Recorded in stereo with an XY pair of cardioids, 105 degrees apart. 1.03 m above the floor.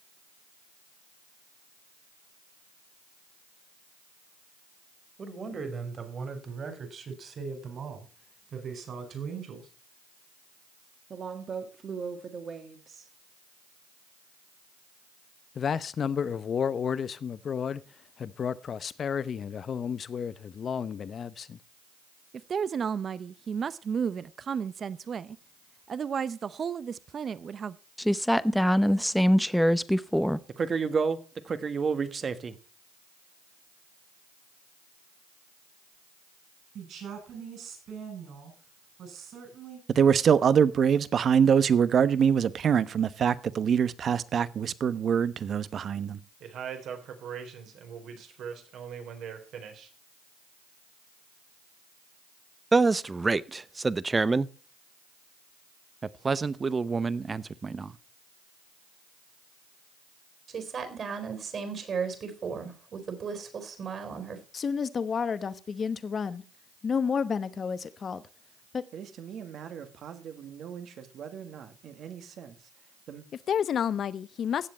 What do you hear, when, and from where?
5.2 s a man speaking: 35° right, 3.5 m; by 9.7 s 55° right, 6 m
11.1 s a woman speaking: 40° right, 1.8 m
15.6 s a man speaking: 50° left, 0.8 m
22.3 s a woman speaking: 40° right, 0.6 m
28.0 s a woman speaking: 5° left, 0.8 m
30.5 s a man speaking: 35° right, 1.4 m
36.8 s a woman speaking: 65° right, 9.5 m
39.9 s a man speaking: 50° right, 0.9 m
46.4 s a man speaking: 65° right, 3.5 m
52.7 s a man speaking: 20° right, 0.6 m
56.0 s a man speaking: 25° right, 0.8 m
60.5 s a woman speaking: 45° right, 4 m
64.5 s a woman speaking: 40° left, 1.0 m
68.9 s a man speaking: 60° right, 2 m
73.3 s a woman speaking: 55° left, 0.7 m